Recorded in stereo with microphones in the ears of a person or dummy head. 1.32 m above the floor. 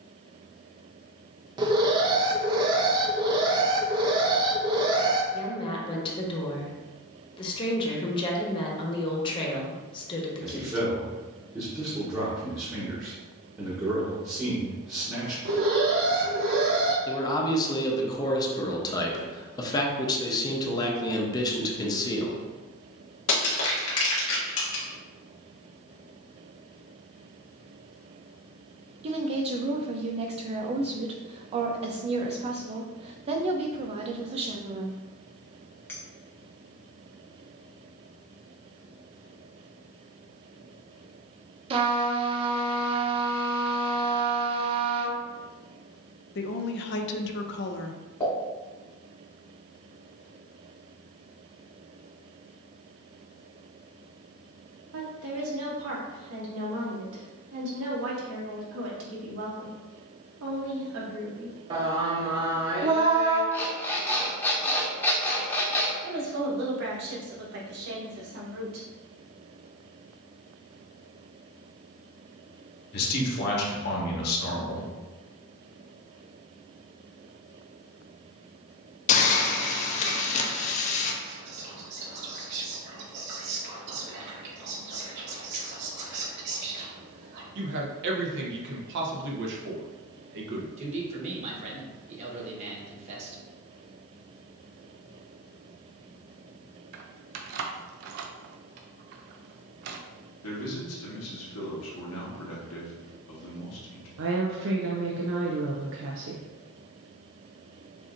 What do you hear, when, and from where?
1.6 s an alarm: 25° right (ahead or behind), 0.7 m
5.3 s a woman speaking: 30° left (ahead or behind), 1.1 m
10.4 s a man speaking: 15° right (ahead or behind), 1.1 m
15.4 s an alarm: 70° right (ahead or behind), 1.4 m
17.1 s a man speaking: 25° left (ahead or behind), 0.8 m
23.3 s crushing: 70° left (ahead or behind), 1.4 m
29.0 s a woman speaking: 40° right (ahead or behind), 0.6 m
35.9 s a clink: 5° left (ahead or behind), 0.7 m
41.7 s a trumpet: 30° right (ahead or behind), 0.6 m
46.4 s a woman speaking: 65° left (ahead or behind), 0.6 m
48.2 s a pop: 15° left (ahead or behind), 1.6 m
54.9 s a woman speaking: 80° right, 1.8 m
61.7 s singing: 25° right (ahead or behind), 0.8 m
63.5 s an alarm clock: 15° left (ahead or behind), 1.1 m
66.0 s a woman speaking: 65° right (ahead or behind), 1.1 m
72.9 s a man speaking: 60° left (ahead or behind), 1.3 m
79.1 s a hiss: 40° left (ahead or behind), 0.8 m
81.2 s whispering: 65° right (ahead or behind), 1.9 m
87.5 s a man speaking: 65° right (ahead or behind), 1.1 m
90.8 s a man speaking: 40° right (ahead or behind), 1.5 m
96.9 s keys jangling: 60° right (ahead or behind), 0.5 m
100.4 s a man speaking: 80° left, 1.5 m
104.2 s a woman speaking: 70° right (ahead or behind), 0.6 m